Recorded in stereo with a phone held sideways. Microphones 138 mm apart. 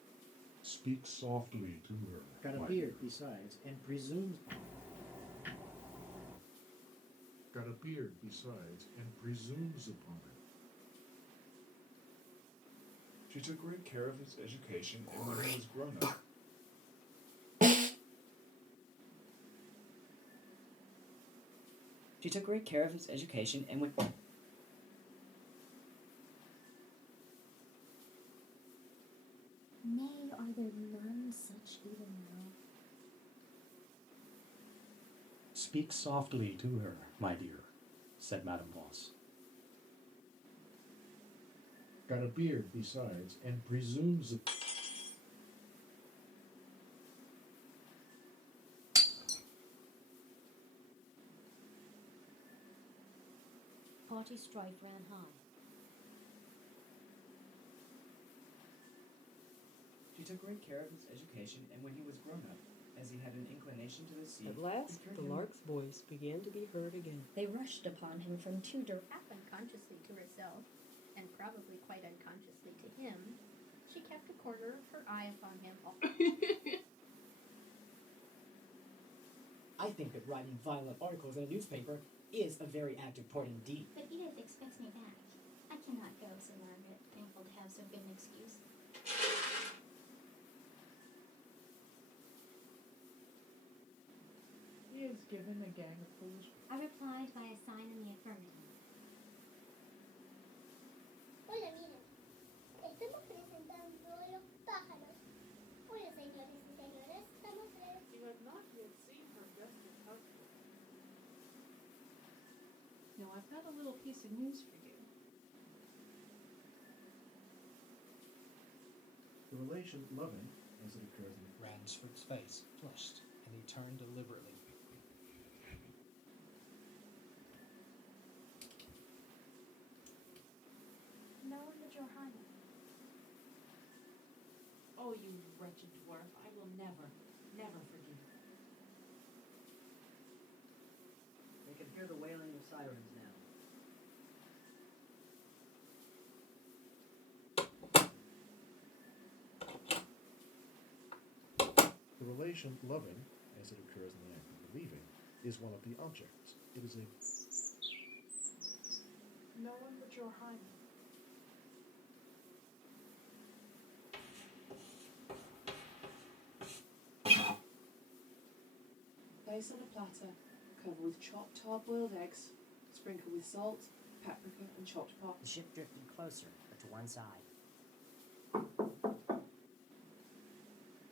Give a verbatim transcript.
speaks softly to her. Got a beard besides, and presumes... Got a beard besides, and presumes upon it. She took great care of his education, and when he was grown up, She took great care of his education, and when... Nay, are there none such even now? Speak softly to her, my dear, said Madame Voss. Got a beard besides, and presumes... Party strife ran high. She took great care of his education, and when he was grown up, as he had an inclination to the sea... At last, the lark's voice began to be heard again. They rushed upon him from two directions. Half unconsciously to herself, and probably quite unconsciously to him, she kept a corner of her eye upon him. I think that writing violent articles in a newspaper is a very active part indeed. But Edith expects me back. I cannot go, said Margaret, thankful to have so good an excuse. He is given a gang of foolish... I replied by a sign in the affirmative. Hola, miren. Estamos presentando los pájaros. Hola, señores y señoras. Estamos presentando... You have not yet seen her destined husband. No, I've got a little piece of news for you. The relation loving, as it occurs in Ransford's face, flushed, and he turned deliberately. No, that your highness. Oh, you wretched dwarf, I will never, never forgive you. They can hear the wailing of sirens now. The relation loving, as it occurs in the act of believing, is one of the objects. It is a... No one but your highness. Place on a platter, cover with chopped hard-boiled eggs, sprinkle with salt, paprika, and chopped parsley. The ship drifted closer, but to one side.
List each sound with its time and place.
0.6 s a man speaking: 35° right (ahead or behind), 0.5 m; by 3.1 s 75° right (ahead or behind), 1.7 m
2.4 s a man speaking: 25° right (ahead or behind), 1.9 m
4.5 s ticking: 10° right (ahead or behind), 0.8 m
7.5 s a man speaking: 20° right (ahead or behind), 1.8 m
13.3 s a man speaking: 65° right (ahead or behind), 1.6 m
15.1 s throat clearing: 25° left (ahead or behind), 0.7 m
17.6 s a snare drum: 65° right (ahead or behind), 0.6 m
22.2 s a man speaking: 50° right (ahead or behind), 0.8 m
24.0 s a door slam: 50° right (ahead or behind), 1.1 m
29.8 s a woman speaking: 25° left (ahead or behind), 0.7 m
35.5 s a man speaking: 40° right (ahead or behind), 0.7 m
42.1 s a man speaking: 60° right (ahead or behind), 1.0 m
44.5 s cutlery clinking: 40° left (ahead or behind), 0.8 m
49.0 s breaking glass: 25° right (ahead or behind), 1.0 m
54.1 s a woman speaking: 45° right (ahead or behind), 0.8 m
60.1 s a man speaking: 55° right (ahead or behind), 1.2 m
64.5 s a woman speaking: 45° left (ahead or behind), 0.7 m
67.4 s a woman speaking: 60° right (ahead or behind), 0.9 m
69.1 s a woman speaking: 90° right, 1.3 m
76.0 s laughter: 80° left, 0.5 m
79.8 s a man speaking: 55° right (ahead or behind), 1.8 m
84.0 s a woman speaking: 55° right (ahead or behind), 3 m
88.9 s crushing: 55° right (ahead or behind), 2.5 m
94.9 s a woman speaking: 30° right (ahead or behind), 1.2 m
96.7 s a woman speaking: 75° right (ahead or behind), 1.7 m
101.5 s a child speaking: 75° right (ahead or behind), 2.5 m
108.1 s a woman speaking: 55° right (ahead or behind), 3 m
113.2 s a woman speaking: 90° right, 2.5 m
119.5 s a man speaking: 80° right, 1.5 m
121.6 s a man speaking: 45° left (ahead or behind), 0.8 m
124.7 s a crack: 60° right (ahead or behind), 3.5 m
131.4 s a woman speaking: 15° right (ahead or behind), 1.2 m
135.0 s a woman speaking: 80° right, 3.5 m
141.6 s a man speaking: 75° right (ahead or behind), 2.5 m
147.6 s a door slam: 45° left (ahead or behind), 0.8 m
152.2 s a man speaking: 70° left (ahead or behind), 0.6 m
157.2 s a bird: 35° right (ahead or behind), 0.8 m
159.5 s a woman speaking: 35° right (ahead or behind), 1.5 m
164.1 s writing: 50° right (ahead or behind), 1.7 m
167.2 s a guitar: 45° right (ahead or behind), 0.8 m
169.5 s a woman speaking: 75° right (ahead or behind), 3 m
175.4 s a man speaking: 20° right (ahead or behind), 0.7 m
178.5 s knocking: 40° right (ahead or behind), 3 m